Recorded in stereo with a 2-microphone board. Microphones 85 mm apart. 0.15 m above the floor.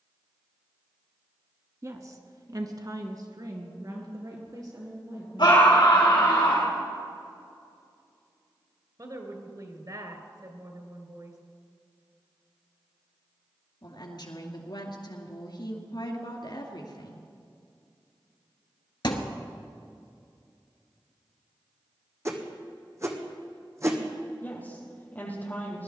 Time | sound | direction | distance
1.8 | a woman speaking | 35° right (ahead or behind) | 1.3 m
5.4 | a scream | 65° left (ahead or behind) | 5 m
9.0 | a woman speaking | 45° right (ahead or behind) | 2.0 m
13.8 | a woman speaking | 60° left (ahead or behind) | 2 m
19.0 | a thud | 60° left (ahead or behind) | 1.3 m
22.2 | a whoosh | 35° right (ahead or behind) | 1.6 m
24.4 | a woman speaking | 20° left (ahead or behind) | 4.5 m